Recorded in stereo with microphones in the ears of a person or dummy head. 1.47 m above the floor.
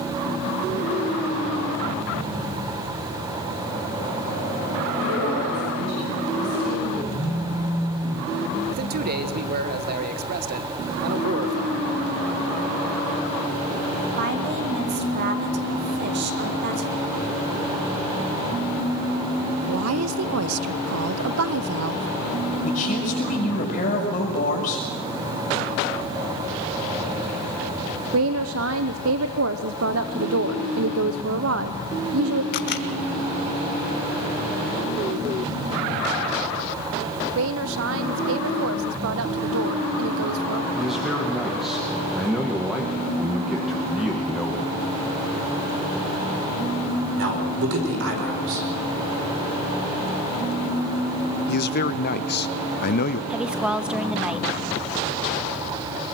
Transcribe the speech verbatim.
Within two days, we were, as Larry expressed it, on a war farm. Finely minced rabbit, fish, that. Why is the oyster called a bivalve? Which used to be near a pair of low bars. Rain or shine, his favorite horse is brought up to the door, and he goes for a ride. Usually, rain or shine, his favorite horse is brought up to the door, and he goes for a ride. He is very nice. I know you'll like him when you get to really know him. Now, look at the eyebrows. He is very nice. I know you. Heavy squalls during the night.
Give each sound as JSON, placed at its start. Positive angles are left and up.
{"t": 5.0, "sound": "a woman speaking", "side_deg": -80, "distance_m": 6.5}
{"t": 7.1, "sound": "a phone buzzing", "side_deg": -5, "distance_m": 4.5}
{"t": 8.7, "sound": "a man speaking", "side_deg": -50, "distance_m": 1.1}
{"t": 14.2, "sound": "a woman speaking", "side_deg": -55, "distance_m": 1.8}
{"t": 19.7, "sound": "a woman speaking", "side_deg": -85, "distance_m": 0.5}
{"t": 22.6, "sound": "a man speaking", "side_deg": 45, "distance_m": 6.5}
{"t": 28.1, "sound": "a woman speaking", "side_deg": -75, "distance_m": 0.8}
{"t": 32.5, "sound": "a camera shutter", "side_deg": 60, "distance_m": 1.0}
{"t": 37.4, "sound": "a woman speaking", "side_deg": -75, "distance_m": 0.8}
{"t": 40.8, "sound": "a man speaking", "side_deg": 0, "distance_m": 1.8}
{"t": 47.2, "sound": "a man speaking", "side_deg": -80, "distance_m": 5.0}
{"t": 51.5, "sound": "a man speaking", "side_deg": 55, "distance_m": 0.7}
{"t": 53.3, "sound": "a woman speaking", "side_deg": 0, "distance_m": 0.8}